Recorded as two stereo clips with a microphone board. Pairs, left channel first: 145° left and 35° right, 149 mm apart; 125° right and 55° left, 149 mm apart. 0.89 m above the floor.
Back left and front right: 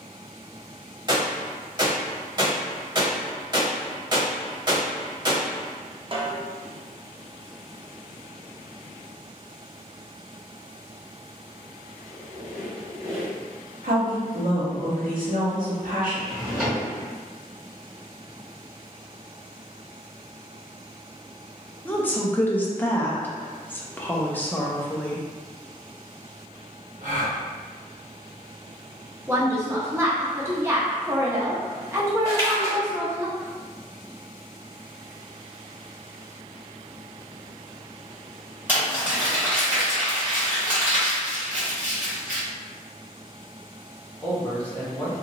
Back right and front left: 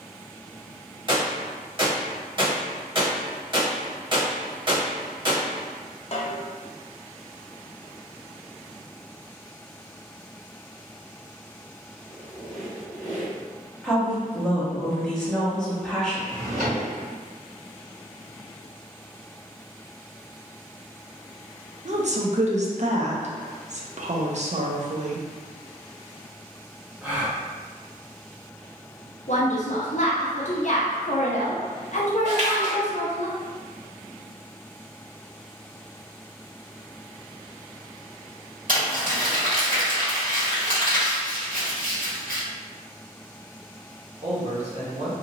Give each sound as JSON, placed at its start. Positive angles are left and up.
{"t": 1.1, "sound": "a gunshot", "azimuth_deg": 15, "distance_m": 0.8}
{"t": 6.1, "sound": "a snare drum", "azimuth_deg": -85, "distance_m": 0.6}
{"t": 12.0, "sound": "a squeak", "azimuth_deg": 45, "distance_m": 1.9}
{"t": 13.8, "sound": "a woman speaking", "azimuth_deg": -40, "distance_m": 1.2}
{"t": 16.3, "sound": "a drawer", "azimuth_deg": 60, "distance_m": 1.8}
{"t": 21.9, "sound": "a woman speaking", "azimuth_deg": 70, "distance_m": 0.6}
{"t": 27.0, "sound": "a gasp", "azimuth_deg": -20, "distance_m": 0.9}
{"t": 29.3, "sound": "a woman speaking", "azimuth_deg": -100, "distance_m": 0.5}
{"t": 32.2, "sound": "a splash", "azimuth_deg": 80, "distance_m": 1.0}
{"t": 38.7, "sound": "crumpling", "azimuth_deg": 45, "distance_m": 1.7}
{"t": 44.2, "sound": "a man speaking", "azimuth_deg": 70, "distance_m": 1.1}